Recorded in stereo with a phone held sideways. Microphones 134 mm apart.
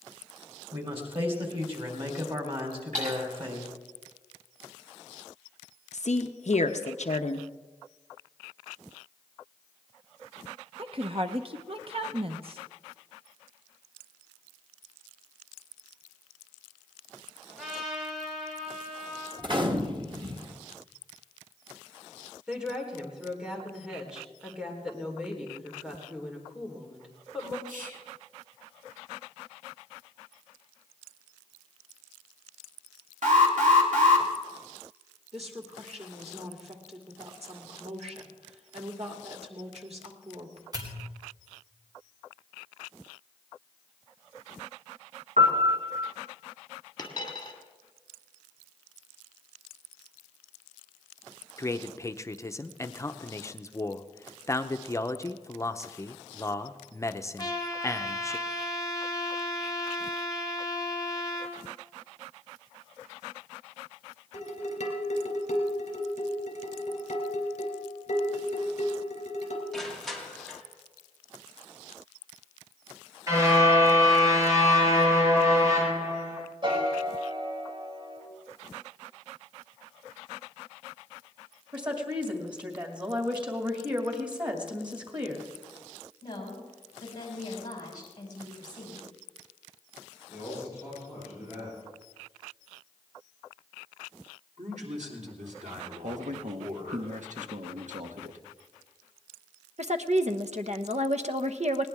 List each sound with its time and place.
0.7 s a man speaking: 45° right (ahead or behind), 3.5 m
2.9 s a splash: 85° right, 6.5 m
5.9 s a woman speaking: 60° left (ahead or behind), 0.8 m
10.8 s a woman speaking: 45° right (ahead or behind), 0.7 m
17.5 s a trumpet: centre (ahead or behind), 5.5 m
19.4 s a gunshot: 35° right (ahead or behind), 1.3 m
22.5 s a woman speaking: 5° right (ahead or behind), 3.5 m
27.7 s whispering: 80° right, 1.9 m
33.2 s an alarm: 75° right (ahead or behind), 2.5 m
35.3 s a woman speaking: 50° right (ahead or behind), 2.5 m
40.7 s a pop: 30° right (ahead or behind), 3 m
45.4 s a piano: 70° right (ahead or behind), 2.5 m
47.0 s a dropped coin: 35° left (ahead or behind), 2.5 m
51.6 s a man speaking: 20° left (ahead or behind), 0.7 m
57.4 s a trumpet: 30° left (ahead or behind), 1.7 m
64.3 s dishes clattering: 55° left (ahead or behind), 3 m
69.7 s crushing: centre (ahead or behind), 2.5 m
73.3 s a car horn: 25° right (ahead or behind), 7 m
76.6 s a piano: 40° right (ahead or behind), 2.5 m
81.7 s a woman speaking: 35° right (ahead or behind), 2 m
86.2 s a woman speaking: 30° left (ahead or behind), 6 m
90.3 s a man speaking: 20° right (ahead or behind), 9 m
94.6 s a man speaking: 65° right (ahead or behind), 3.5 m
96.0 s a man speaking: 70° right (ahead or behind), 1.2 m
99.8 s a woman speaking: 60° right (ahead or behind), 0.9 m